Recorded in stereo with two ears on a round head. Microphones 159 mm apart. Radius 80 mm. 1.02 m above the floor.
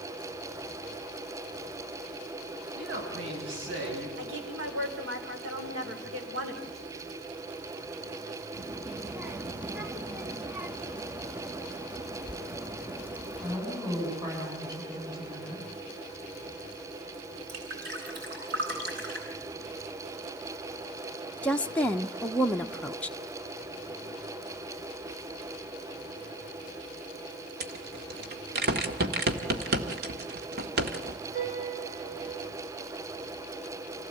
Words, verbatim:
You don't mean to say... I give you my word for my part that I'll never forget one of you. Oh, perhaps. Just then, a woman approached.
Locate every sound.
2.8 s a woman speaking: 75° right (ahead or behind), 7.5 m
4.2 s a woman speaking: 75° right (ahead or behind), 3.5 m
8.5 s a child speaking: 10° right (ahead or behind), 0.9 m
13.4 s a woman speaking: 25° right (ahead or behind), 8.5 m
17.5 s dripping: 65° right (ahead or behind), 9 m
21.4 s a woman speaking: 5° left (ahead or behind), 0.7 m
27.6 s a rattle: 55° right (ahead or behind), 1.6 m
31.4 s a piano: 50° right (ahead or behind), 4 m